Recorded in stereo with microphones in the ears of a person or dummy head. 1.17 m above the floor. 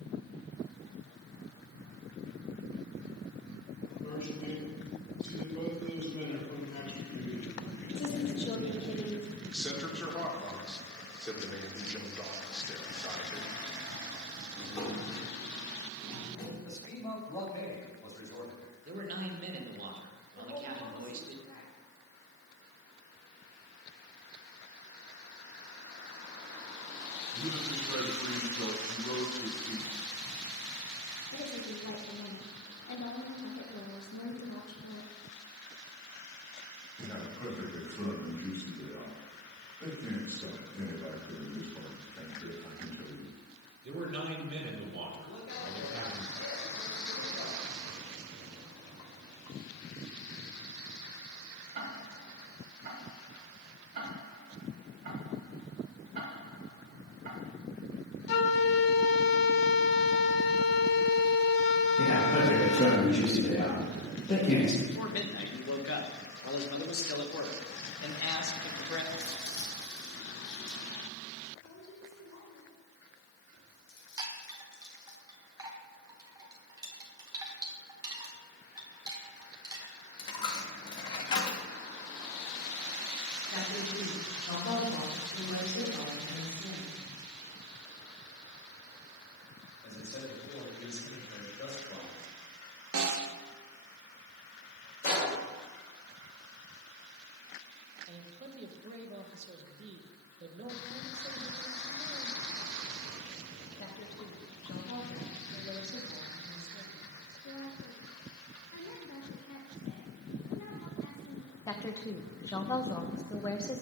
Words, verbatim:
Eccentrics are hot dogs, said the man who jumped off the step beside him. The Speedmount blockade was resorted. There were nine men in the water, while the captain hoisted. Ulysses tried to free himself and rose to his feet. It was a tight one, and all the pocket was more than much more. They have perfectly firm and juicy they are. They can't stop any factor in this part of the country, I can tell you. There were nine men in the water, while the captain and juicy they are. They can't. Before midnight, he woke up while his mother was still at work and asked if the bread. As I said before, he was going to try to dust ball. Plenty of brave officers indeed, but no one said it. Chapter two. John Walker, the little sister, and his friend. Chapter two. Jean Valjean still wears his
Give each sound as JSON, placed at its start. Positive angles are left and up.
{"t": 4.0, "sound": "a man speaking", "side_deg": 35, "distance_m": 3.0}
{"t": 8.0, "sound": "a woman speaking", "side_deg": 35, "distance_m": 0.7}
{"t": 9.4, "sound": "a man speaking", "side_deg": 0, "distance_m": 1.4}
{"t": 14.6, "sound": "a drawer", "side_deg": 30, "distance_m": 1.6}
{"t": 16.6, "sound": "a man speaking", "side_deg": 20, "distance_m": 2.5}
{"t": 18.9, "sound": "a man speaking", "side_deg": -45, "distance_m": 1.1}
{"t": 20.4, "sound": "a woman speaking", "side_deg": 30, "distance_m": 2.5}
{"t": 27.3, "sound": "a man speaking", "side_deg": 30, "distance_m": 3.0}
{"t": 31.3, "sound": "a woman speaking", "side_deg": 70, "distance_m": 0.9}
{"t": 37.0, "sound": "a man speaking", "side_deg": 15, "distance_m": 2.5}
{"t": 43.8, "sound": "a man speaking", "side_deg": -60, "distance_m": 1.6}
{"t": 45.2, "sound": "a man speaking", "side_deg": 80, "distance_m": 2.5}
{"t": 51.8, "sound": "ticking", "side_deg": -40, "distance_m": 1.7}
{"t": 58.3, "sound": "a flute", "side_deg": 60, "distance_m": 0.6}
{"t": 62.0, "sound": "a man speaking", "side_deg": 40, "distance_m": 2.0}
{"t": 64.8, "sound": "a man speaking", "side_deg": 65, "distance_m": 1.0}
{"t": 69.1, "sound": "crumpling", "side_deg": 80, "distance_m": 2.5}
{"t": 74.2, "sound": "a chime", "side_deg": -15, "distance_m": 0.9}
{"t": 80.2, "sound": "a dropped coin", "side_deg": 30, "distance_m": 0.8}
{"t": 83.5, "sound": "a woman speaking", "side_deg": 70, "distance_m": 2.5}
{"t": 89.8, "sound": "a man speaking", "side_deg": 55, "distance_m": 3.5}
{"t": 92.9, "sound": "a snare drum", "side_deg": -70, "distance_m": 1.1}
{"t": 95.0, "sound": "a gunshot", "side_deg": 50, "distance_m": 3.0}
{"t": 98.1, "sound": "a man speaking", "side_deg": -40, "distance_m": 0.9}
{"t": 103.8, "sound": "a woman speaking", "side_deg": 45, "distance_m": 1.2}
{"t": 107.4, "sound": "a woman speaking", "side_deg": 80, "distance_m": 0.9}
{"t": 111.7, "sound": "a woman speaking", "side_deg": 20, "distance_m": 0.7}